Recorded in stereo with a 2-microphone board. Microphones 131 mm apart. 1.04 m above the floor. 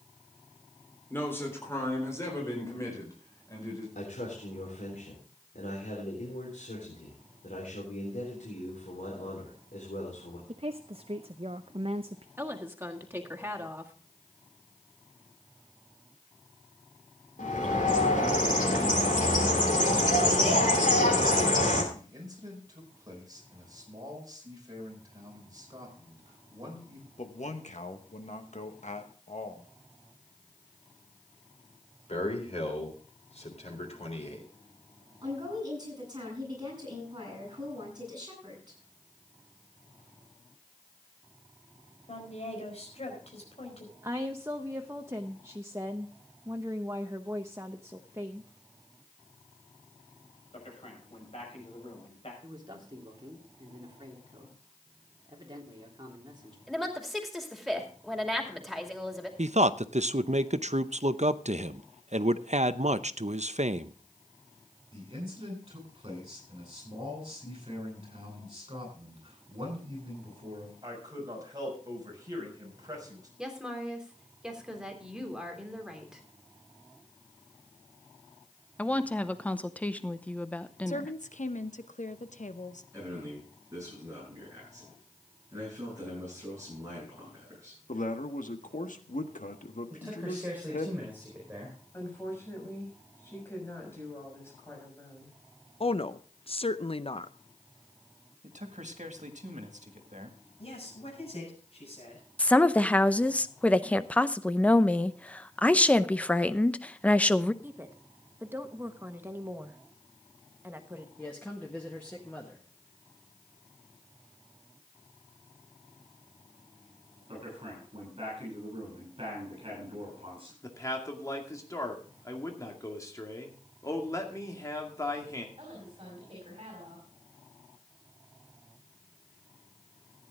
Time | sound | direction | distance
1.1 | a man speaking | 15° left (ahead or behind) | 3.5 m
4.0 | a man speaking | 80° left | 4 m
10.5 | a woman speaking | 45° right (ahead or behind) | 0.6 m
12.4 | a woman speaking | 15° right (ahead or behind) | 1.7 m
17.4 | a bird | 80° left | 3 m
21.9 | a man speaking | 30° right (ahead or behind) | 5.5 m
27.2 | a man speaking | 65° left (ahead or behind) | 1.4 m
32.1 | a man speaking | 55° left (ahead or behind) | 3.5 m
35.2 | a woman speaking | 35° right (ahead or behind) | 8.5 m
42.1 | a woman speaking | 55° left (ahead or behind) | 4.5 m
44.0 | a woman speaking | 20° right (ahead or behind) | 0.7 m
50.5 | a man speaking | 45° left (ahead or behind) | 7 m
52.4 | a man speaking | 35° right (ahead or behind) | 3.5 m
56.7 | a woman speaking | centre (ahead or behind) | 2.5 m
59.4 | a man speaking | 60° right (ahead or behind) | 0.6 m
64.9 | a man speaking | 40° right (ahead or behind) | 9.5 m
70.8 | a man speaking | 30° right (ahead or behind) | 5.5 m
73.4 | a woman speaking | 5° right (ahead or behind) | 3 m
78.8 | a woman speaking | 10° left (ahead or behind) | 0.8 m
80.9 | a woman speaking | 70° left (ahead or behind) | 0.8 m
82.9 | a man speaking | 20° right (ahead or behind) | 9.5 m
87.9 | a man speaking | 85° left | 1.2 m
89.9 | a man speaking | 15° right (ahead or behind) | 4.5 m
91.9 | a woman speaking | 20° left (ahead or behind) | 6.5 m
95.8 | a woman speaking | 50° left (ahead or behind) | 0.6 m
98.4 | a man speaking | 65° right (ahead or behind) | 2.0 m
100.6 | a man speaking | 50° left (ahead or behind) | 7 m
102.4 | a woman speaking | 10° left (ahead or behind) | 0.6 m
107.6 | a woman speaking | 15° right (ahead or behind) | 1.3 m
111.2 | a man speaking | 10° left (ahead or behind) | 1.6 m
117.3 | a man speaking | 45° right (ahead or behind) | 8.5 m
120.6 | a man speaking | 25° left (ahead or behind) | 2 m
125.6 | a woman speaking | 45° right (ahead or behind) | 5.5 m